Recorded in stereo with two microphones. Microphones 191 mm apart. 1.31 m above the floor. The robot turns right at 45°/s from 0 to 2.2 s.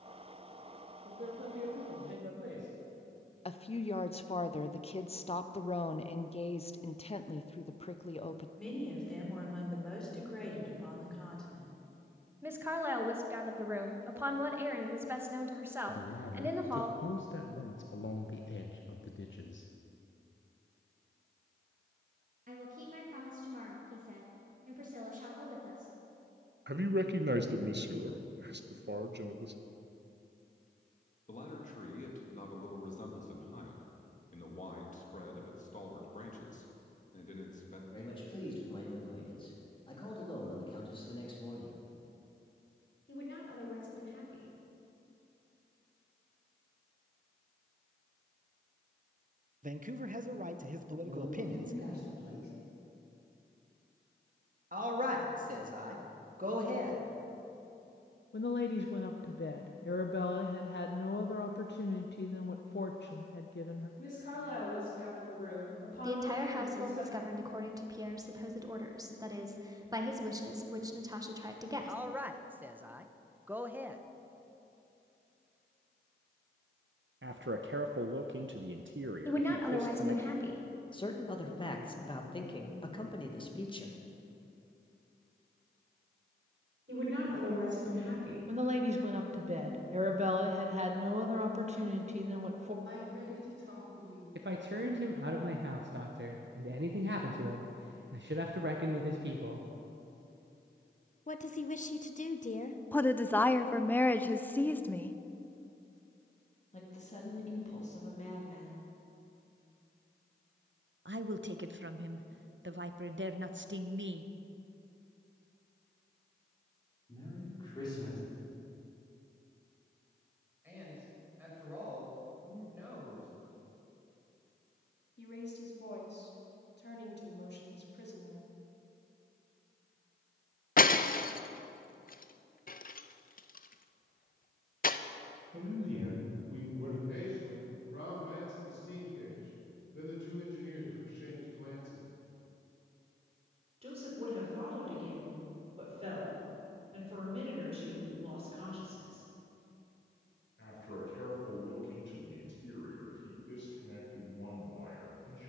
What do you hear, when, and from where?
1.1 s a man speaking: 125° right, 2 m; by 2.7 s 75° right, 2 m
3.5 s a woman speaking: 30° left (ahead or behind), 0.6 m
8.6 s a woman speaking: 5° left (ahead or behind), 3.5 m
12.4 s a woman speaking: 10° right (ahead or behind), 1.3 m
15.9 s a man speaking: 80° left, 0.8 m
22.5 s a woman speaking: 45° right (ahead or behind), 1.7 m
26.7 s a man speaking: 65° right (ahead or behind), 0.9 m
31.3 s a man speaking: 40° left (ahead or behind), 2 m
37.9 s a man speaking: 25° left (ahead or behind), 2.5 m
43.1 s a woman speaking: 75° left (ahead or behind), 3.5 m
49.6 s a man speaking: 45° right (ahead or behind), 0.7 m
51.0 s a man speaking: 55° right (ahead or behind), 4 m
54.7 s a man speaking: 45° right (ahead or behind), 1.9 m
58.3 s a woman speaking: 65° left (ahead or behind), 0.6 m
64.0 s a woman speaking: 60° left (ahead or behind), 3 m
66.0 s a woman speaking: 20° right (ahead or behind), 1.2 m
71.9 s a man speaking: 10° right (ahead or behind), 0.7 m
77.2 s a man speaking: 80° right, 0.6 m
79.2 s a woman speaking: 15° left (ahead or behind), 1.7 m
80.9 s a man speaking: 25° left (ahead or behind), 1.4 m
86.9 s a woman speaking: 75° right (ahead or behind), 5 m
88.5 s a woman speaking: 35° right (ahead or behind), 1.5 m
92.8 s a woman speaking: 75° right (ahead or behind), 5 m
94.3 s a man speaking: 70° right (ahead or behind), 0.8 m
101.3 s a woman speaking: 40° left (ahead or behind), 0.8 m
102.9 s a woman speaking: 10° left (ahead or behind), 0.5 m
106.7 s a woman speaking: 40° left (ahead or behind), 2.0 m
111.0 s a woman speaking: 75° right (ahead or behind), 0.7 m
117.1 s a man speaking: 25° left (ahead or behind), 4.5 m
120.6 s a man speaking: 10° right (ahead or behind), 5.5 m
125.2 s a woman speaking: 60° left (ahead or behind), 2.5 m
130.8 s breaking glass: 50° left (ahead or behind), 0.5 m
135.5 s a man speaking: 35° right (ahead or behind), 5 m
137.1 s a man speaking: 75° left (ahead or behind), 4 m
143.8 s a woman speaking: 30° right (ahead or behind), 5 m
150.6 s a man speaking: 80° left, 5.5 m